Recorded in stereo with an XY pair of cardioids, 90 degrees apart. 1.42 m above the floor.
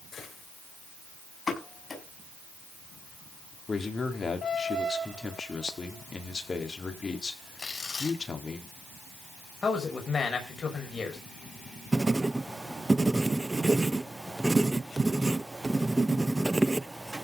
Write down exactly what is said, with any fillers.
Raising her head, she looks contemptuously in his face and repeats, "You tell me." How is it with man after two hundred years?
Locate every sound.
0.1 s a gunshot: 55° left, 8.5 m
1.5 s a pop: 35° left, 6.5 m
3.7 s a man speaking: 35° left, 4.5 m
7.6 s tearing paper: 35° left, 7 m
9.6 s a man speaking: 35° left, 6 m
11.9 s writing: 15° right, 0.5 m